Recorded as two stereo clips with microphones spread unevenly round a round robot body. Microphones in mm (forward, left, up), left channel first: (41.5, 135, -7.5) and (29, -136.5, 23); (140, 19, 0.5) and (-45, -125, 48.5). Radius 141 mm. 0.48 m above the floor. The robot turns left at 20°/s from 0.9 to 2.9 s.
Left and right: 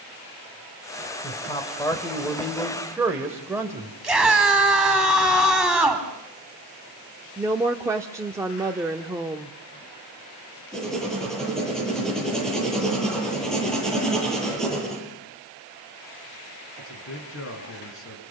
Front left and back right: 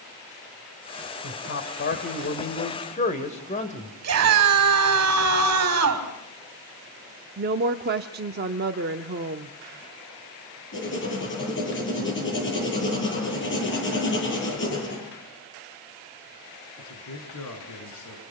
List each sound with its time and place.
1.2 s a man speaking: 25° left, 2.5 m; by 3.9 s 10° right, 2.5 m
4.0 s a scream: straight behind, 3 m
7.4 s a woman speaking: 175° right, 0.8 m
10.7 s writing: straight ahead, 10 m
16.8 s a man speaking: 45° left, 5.5 m